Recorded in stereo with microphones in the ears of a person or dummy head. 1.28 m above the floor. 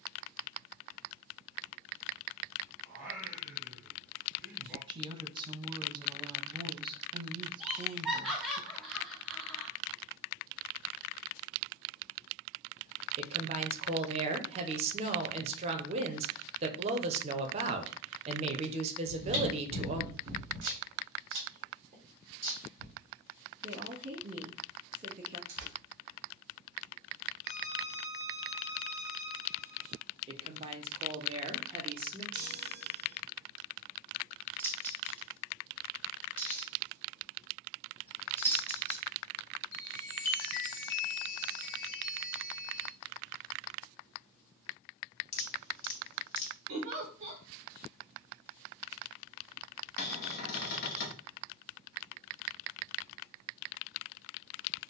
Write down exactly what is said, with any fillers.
She uttered some words in a loud voice, and the youth joined her. It combines cold air, heavy snow, and strong winds that blow the snow about and may reduce visibility to all... They all hate me, said the captain. It combines cold air, heavy snow...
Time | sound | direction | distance
2.9 | singing | 5° right (ahead or behind) | 2 m
4.9 | a woman speaking | 25° right (ahead or behind) | 0.7 m
7.6 | laughter | centre (ahead or behind) | 1.2 m
13.2 | a woman speaking | 30° right (ahead or behind) | 0.6 m
19.1 | chewing | 40° right (ahead or behind) | 2 m
23.6 | a woman speaking | 40° right (ahead or behind) | 1.7 m
25.5 | tearing paper | 40° right (ahead or behind) | 1.5 m
27.4 | a violin | 35° left (ahead or behind) | 0.9 m
30.3 | a woman speaking | 25° right (ahead or behind) | 0.7 m
32.3 | a chime | 50° right (ahead or behind) | 1.1 m
34.6 | keys jangling | 15° left (ahead or behind) | 0.7 m
39.7 | a chime | 45° left (ahead or behind) | 0.9 m
45.3 | dripping | 40° left (ahead or behind) | 1.3 m
46.7 | a giggle | 40° right (ahead or behind) | 1.2 m
50.0 | a cupboard door | 50° left (ahead or behind) | 0.8 m